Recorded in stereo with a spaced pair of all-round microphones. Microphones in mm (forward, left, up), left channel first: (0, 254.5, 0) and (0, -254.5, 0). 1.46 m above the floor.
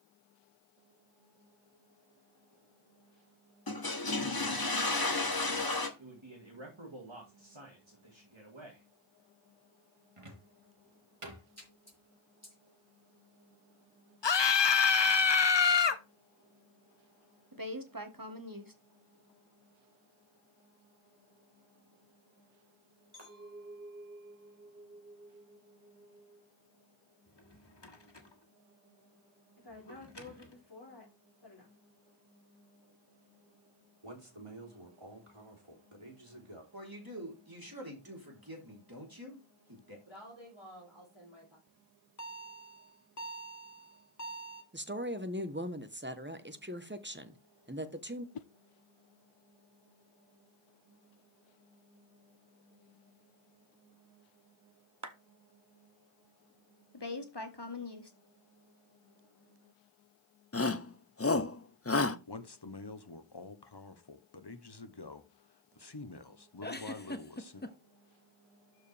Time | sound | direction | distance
3.7 | a toilet flushing | 45° left (ahead or behind) | 1.2 m
6.0 | a man speaking | 60° right (ahead or behind) | 2 m
10.2 | a cupboard door | 80° right | 1.9 m
11.6 | a splash | 30° left (ahead or behind) | 4 m
14.2 | a scream | 55° left (ahead or behind) | 0.6 m
17.5 | a woman speaking | 40° right (ahead or behind) | 1.4 m
23.1 | a clink | 30° right (ahead or behind) | 4.5 m
27.3 | a drawer | 55° left (ahead or behind) | 1.7 m
29.6 | a woman speaking | 50° left (ahead or behind) | 4.5 m
34.0 | a man speaking | 85° right | 3 m
36.7 | a man speaking | 45° right (ahead or behind) | 3.5 m
40.1 | a woman speaking | 55° right (ahead or behind) | 3.5 m
41.7 | a bell | 35° left (ahead or behind) | 1.0 m
44.7 | a woman speaking | 20° right (ahead or behind) | 1.0 m
48.4 | a whoosh | 80° left | 0.5 m
55.0 | a clap | 35° right (ahead or behind) | 0.9 m
56.9 | a woman speaking | 50° left (ahead or behind) | 1.5 m
60.5 | a shout | 30° left (ahead or behind) | 0.6 m
62.3 | a man speaking | 50° left (ahead or behind) | 1.0 m
66.6 | a giggle | 20° left (ahead or behind) | 0.8 m